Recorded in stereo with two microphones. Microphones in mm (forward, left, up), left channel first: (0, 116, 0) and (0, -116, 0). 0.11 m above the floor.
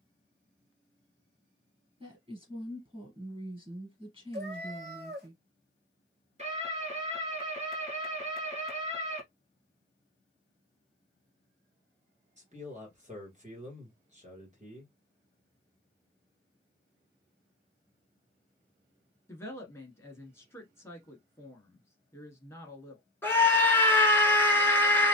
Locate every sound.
2.0 s a woman speaking: 25° right (ahead or behind), 2.5 m
4.3 s a cat meowing: 45° right (ahead or behind), 1.0 m
6.4 s a scream: 30° right (ahead or behind), 2 m
12.4 s a man speaking: 30° right (ahead or behind), 1.8 m
19.3 s a woman speaking: 10° left (ahead or behind), 1.1 m
23.2 s a scream: 10° left (ahead or behind), 1.6 m